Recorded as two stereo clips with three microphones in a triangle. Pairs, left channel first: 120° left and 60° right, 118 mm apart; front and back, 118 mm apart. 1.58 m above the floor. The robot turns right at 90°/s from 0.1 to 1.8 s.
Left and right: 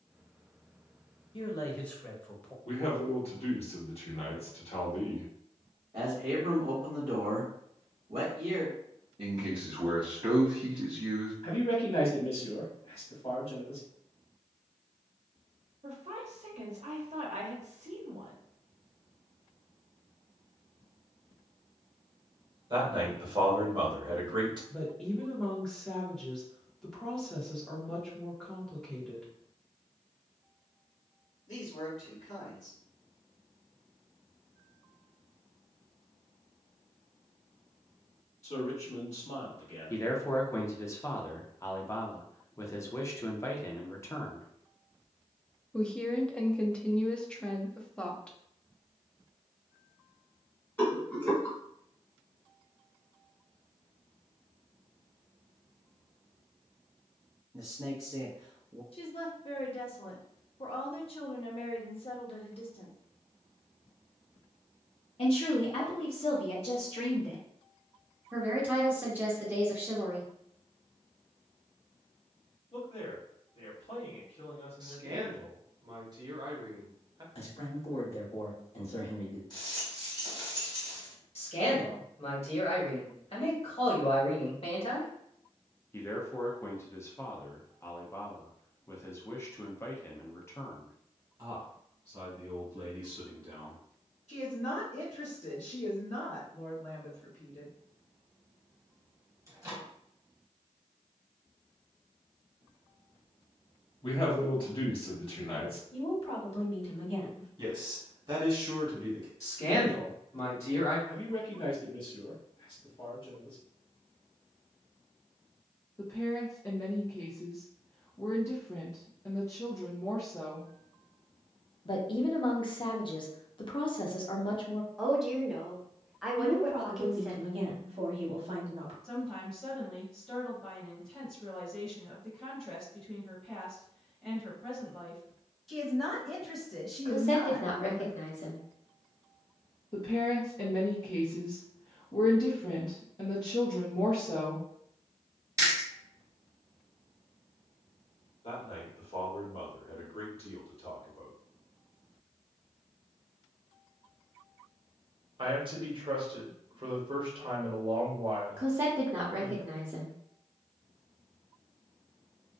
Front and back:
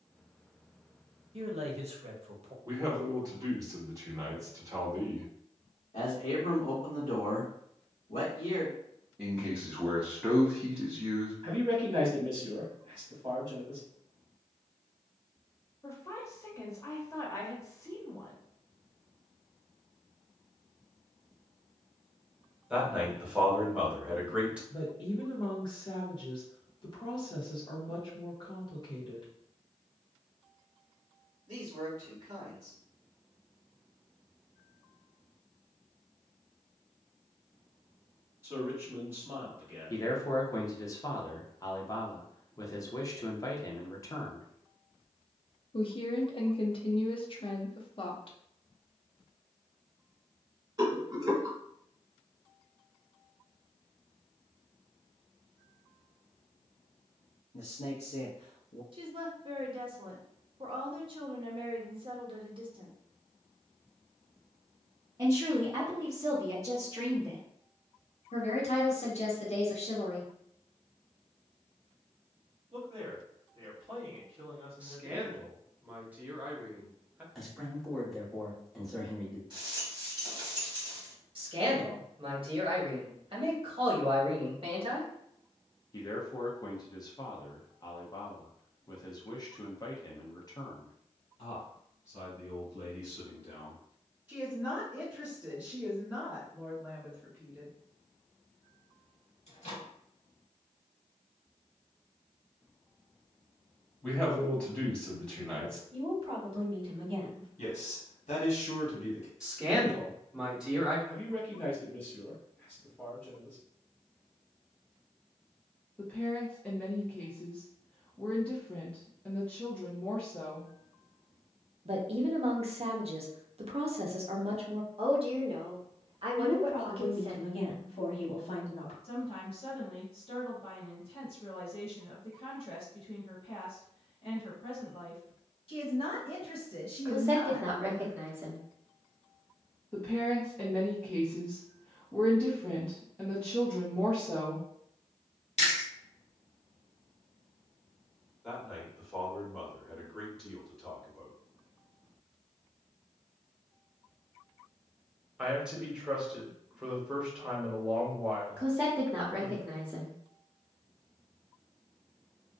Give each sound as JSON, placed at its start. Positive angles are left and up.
{"t": 1.3, "sound": "a man speaking", "azimuth_deg": 155, "distance_m": 0.6}
{"t": 2.6, "sound": "a man speaking", "azimuth_deg": 125, "distance_m": 1.0}
{"t": 5.9, "sound": "a man speaking", "azimuth_deg": -10, "distance_m": 0.9}
{"t": 9.2, "sound": "a man speaking", "azimuth_deg": -100, "distance_m": 0.5}
{"t": 11.4, "sound": "a man speaking", "azimuth_deg": 140, "distance_m": 1.3}
{"t": 15.8, "sound": "a woman speaking", "azimuth_deg": -65, "distance_m": 0.8}
{"t": 22.7, "sound": "a man speaking", "azimuth_deg": -100, "distance_m": 1.0}
{"t": 24.7, "sound": "a woman speaking", "azimuth_deg": 35, "distance_m": 0.8}
{"t": 31.5, "sound": "a man speaking", "azimuth_deg": 135, "distance_m": 1.1}
{"t": 38.4, "sound": "a man speaking", "azimuth_deg": 110, "distance_m": 1.2}
{"t": 39.9, "sound": "a man speaking", "azimuth_deg": 55, "distance_m": 0.6}
{"t": 45.7, "sound": "a woman speaking", "azimuth_deg": 35, "distance_m": 0.5}
{"t": 50.8, "sound": "a rattle", "azimuth_deg": 175, "distance_m": 1.4}
{"t": 57.5, "sound": "a man speaking", "azimuth_deg": 0, "distance_m": 0.6}
{"t": 58.9, "sound": "a woman speaking", "azimuth_deg": 145, "distance_m": 0.7}
{"t": 65.2, "sound": "a woman speaking", "azimuth_deg": 125, "distance_m": 0.6}
{"t": 68.3, "sound": "a woman speaking", "azimuth_deg": 15, "distance_m": 0.8}
{"t": 72.7, "sound": "a man speaking", "azimuth_deg": 150, "distance_m": 1.0}
{"t": 74.8, "sound": "a man speaking", "azimuth_deg": -105, "distance_m": 0.8}
{"t": 77.3, "sound": "a man speaking", "azimuth_deg": 90, "distance_m": 1.2}
{"t": 79.5, "sound": "a rattle", "azimuth_deg": 150, "distance_m": 1.3}
{"t": 81.3, "sound": "a man speaking", "azimuth_deg": 145, "distance_m": 1.2}
{"t": 85.9, "sound": "a man speaking", "azimuth_deg": 50, "distance_m": 0.6}
{"t": 91.4, "sound": "a man speaking", "azimuth_deg": -10, "distance_m": 1.3}
{"t": 94.3, "sound": "a woman speaking", "azimuth_deg": 100, "distance_m": 1.0}
{"t": 99.5, "sound": "a microwave", "azimuth_deg": 0, "distance_m": 1.2}
{"t": 104.0, "sound": "a man speaking", "azimuth_deg": 80, "distance_m": 1.5}
{"t": 105.9, "sound": "a woman speaking", "azimuth_deg": 145, "distance_m": 1.3}
{"t": 107.6, "sound": "a man speaking", "azimuth_deg": -10, "distance_m": 1.2}
{"t": 109.4, "sound": "a man speaking", "azimuth_deg": 90, "distance_m": 1.2}
{"t": 111.1, "sound": "a man speaking", "azimuth_deg": 75, "distance_m": 1.4}
{"t": 116.0, "sound": "a woman speaking", "azimuth_deg": 70, "distance_m": 0.5}
{"t": 121.8, "sound": "a woman speaking", "azimuth_deg": 160, "distance_m": 0.5}
{"t": 125.0, "sound": "a woman speaking", "azimuth_deg": -145, "distance_m": 0.7}
{"t": 126.4, "sound": "a woman speaking", "azimuth_deg": -25, "distance_m": 1.1}
{"t": 129.0, "sound": "a woman speaking", "azimuth_deg": 35, "distance_m": 1.0}
{"t": 135.7, "sound": "a woman speaking", "azimuth_deg": 30, "distance_m": 1.1}
{"t": 137.1, "sound": "a woman speaking", "azimuth_deg": 110, "distance_m": 0.9}
{"t": 139.9, "sound": "a woman speaking", "azimuth_deg": 75, "distance_m": 0.7}
{"t": 145.6, "sound": "chewing", "azimuth_deg": 0, "distance_m": 0.9}
{"t": 148.4, "sound": "a man speaking", "azimuth_deg": 85, "distance_m": 1.1}
{"t": 155.4, "sound": "a man speaking", "azimuth_deg": -100, "distance_m": 0.9}
{"t": 158.6, "sound": "a woman speaking", "azimuth_deg": -105, "distance_m": 0.6}